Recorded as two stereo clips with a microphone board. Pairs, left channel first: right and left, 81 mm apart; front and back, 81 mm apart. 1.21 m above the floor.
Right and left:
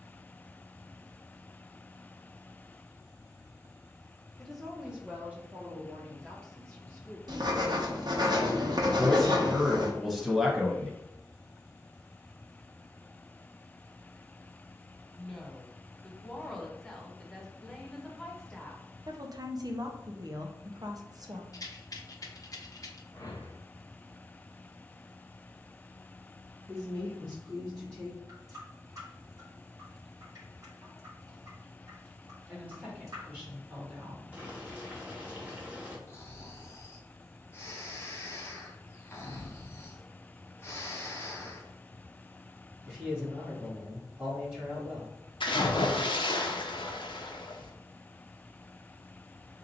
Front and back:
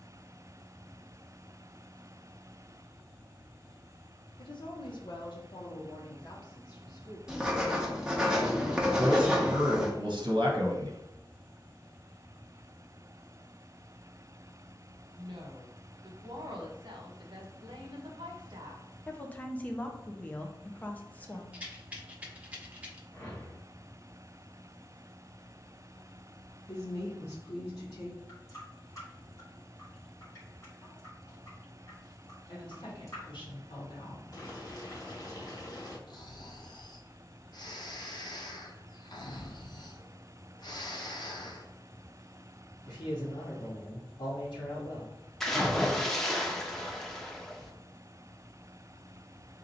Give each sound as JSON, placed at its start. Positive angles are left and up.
{"t": 4.4, "sound": "a woman speaking", "azimuth_deg": -5, "distance_m": 0.9}
{"t": 7.3, "sound": "writing", "azimuth_deg": 100, "distance_m": 0.7}
{"t": 8.9, "sound": "a man speaking", "azimuth_deg": 180, "distance_m": 1.3}
{"t": 15.2, "sound": "a woman speaking", "azimuth_deg": -170, "distance_m": 1.1}
{"t": 19.1, "sound": "a woman speaking", "azimuth_deg": 65, "distance_m": 0.7}
{"t": 21.5, "sound": "a rattle", "azimuth_deg": -115, "distance_m": 0.7}
{"t": 23.1, "sound": "a whoosh", "azimuth_deg": -50, "distance_m": 1.1}
{"t": 26.7, "sound": "a woman speaking", "azimuth_deg": 50, "distance_m": 1.8}
{"t": 28.3, "sound": "a running tap", "azimuth_deg": 45, "distance_m": 1.7}
{"t": 32.5, "sound": "a woman speaking", "azimuth_deg": 20, "distance_m": 1.7}
{"t": 34.3, "sound": "boiling", "azimuth_deg": 25, "distance_m": 1.3}
{"t": 36.1, "sound": "snoring", "azimuth_deg": -30, "distance_m": 0.8}
{"t": 42.9, "sound": "a man speaking", "azimuth_deg": 20, "distance_m": 2.0}
{"t": 45.4, "sound": "a splash", "azimuth_deg": -85, "distance_m": 0.7}